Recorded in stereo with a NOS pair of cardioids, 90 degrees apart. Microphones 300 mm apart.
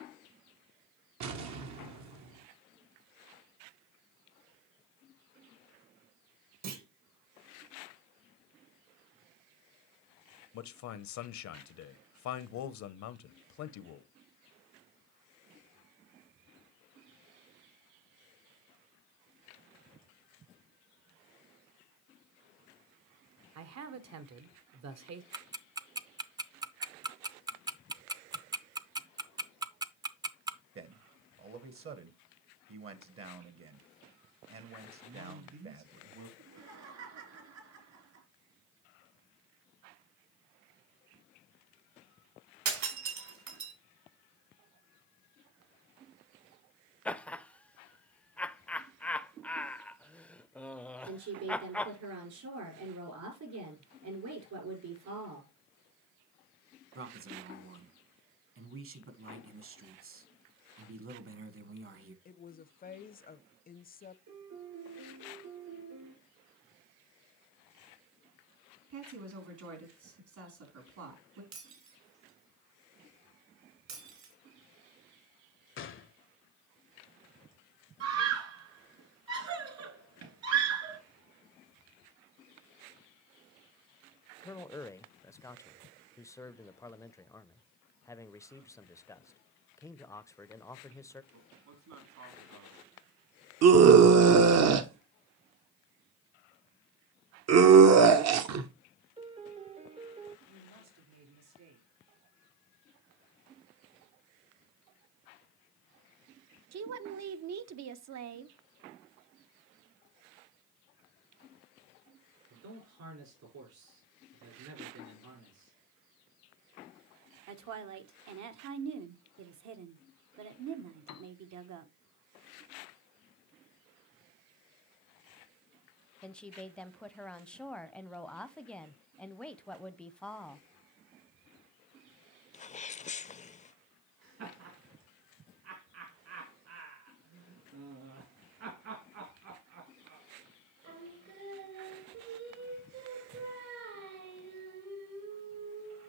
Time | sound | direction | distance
1.2 | an explosion | 70° right | 1.2 m
6.6 | a clunk | 60° right | 1.6 m
10.5 | a man speaking | 70° left | 0.9 m
23.6 | a man speaking | 60° right | 1.2 m
25.3 | ticking | 15° right | 0.5 m
30.8 | a man speaking | 45° right | 1.1 m
35.0 | a man speaking | 65° right | 2.5 m
36.4 | laughter | 65° right | 4 m
42.6 | breaking glass | 70° right | 4 m
47.0 | laughter | 5° left | 0.5 m
51.1 | a woman speaking | 70° right | 5 m
57.0 | a man speaking | 45° right | 1.4 m
62.2 | a woman speaking | 30° left | 0.6 m
64.3 | a piano | 70° right | 5.5 m
68.9 | a woman speaking | 70° right | 4 m
71.5 | breaking glass | 65° right | 4 m
75.8 | a gunshot | 45° left | 0.6 m
78.0 | a scream | 65° right | 3.5 m
84.4 | a man speaking | 10° left | 0.6 m
91.3 | a man speaking | 65° right | 3 m
93.6 | a scream | 60° right | 1.0 m
99.2 | a piano | 20° right | 0.6 m
100.5 | a woman speaking | 65° right | 4.5 m
106.7 | a woman speaking | 60° right | 0.8 m
112.5 | a man speaking | 70° right | 5 m
117.5 | a woman speaking | 65° right | 1.3 m
121.1 | a piano | 65° left | 1.0 m
126.2 | a woman speaking | 5° left | 0.7 m
132.5 | a sneeze | 25° left | 0.5 m
134.2 | laughter | 55° right | 2.5 m
140.8 | singing | 70° right | 2.5 m